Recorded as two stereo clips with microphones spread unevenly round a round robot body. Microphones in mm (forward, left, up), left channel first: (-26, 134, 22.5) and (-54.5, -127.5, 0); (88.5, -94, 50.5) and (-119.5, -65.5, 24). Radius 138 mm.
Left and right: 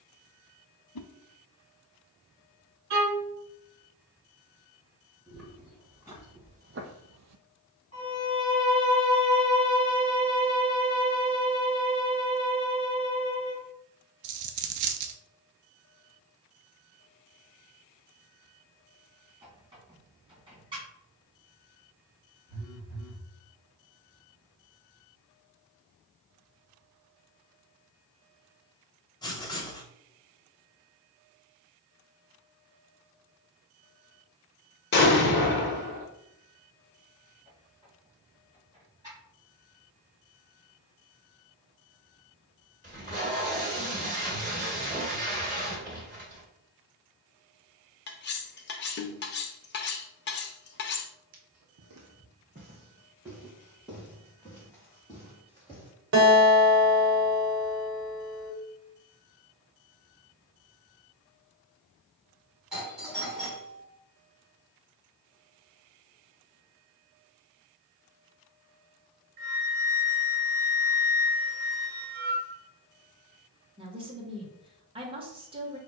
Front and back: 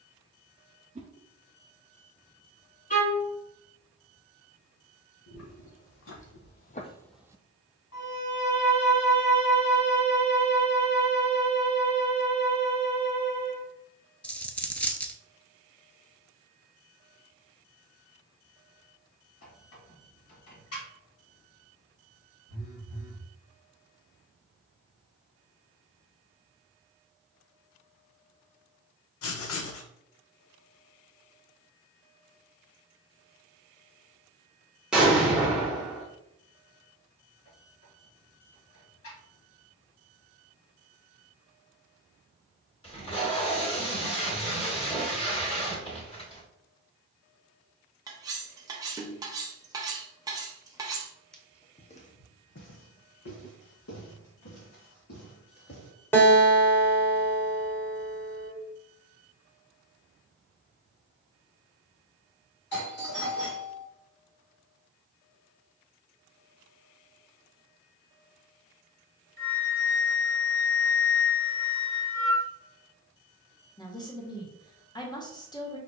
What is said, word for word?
Now listen to me. I must still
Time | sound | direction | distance
0.9 | a whoosh | 100° left | 0.5 m
2.9 | a violin | 60° right | 1.1 m
5.3 | footsteps | straight ahead | 1.4 m
7.9 | a violin | 15° left | 2 m
14.2 | a dropped coin | 85° right | 0.5 m
19.4 | a squeak | 25° right | 1.6 m
22.5 | a phone buzzing | 5° left | 1.8 m
29.2 | writing | 5° left | 0.6 m
34.9 | an explosion | 100° left | 0.9 m
37.5 | a squeak | 20° right | 1.9 m
42.8 | tape being pulled | 65° right | 1.8 m
48.1 | cutlery clinking | 120° left | 0.6 m
51.3 | footsteps | 90° right | 1.2 m
56.1 | a guitar | 90° right | 1.4 m
62.7 | a doorbell | 15° right | 1.9 m
69.4 | a flute | 85° right | 1.7 m
73.8 | a woman speaking | 70° right | 1.0 m